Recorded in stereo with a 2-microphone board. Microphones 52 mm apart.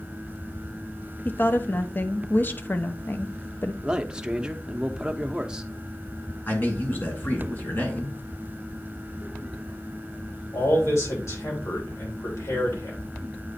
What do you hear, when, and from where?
1.2 s a woman speaking: 40° left (ahead or behind), 0.6 m
3.8 s a man speaking: 15° right (ahead or behind), 0.7 m
6.5 s a man speaking: 45° left (ahead or behind), 1.6 m
10.5 s a man speaking: 75° left (ahead or behind), 3 m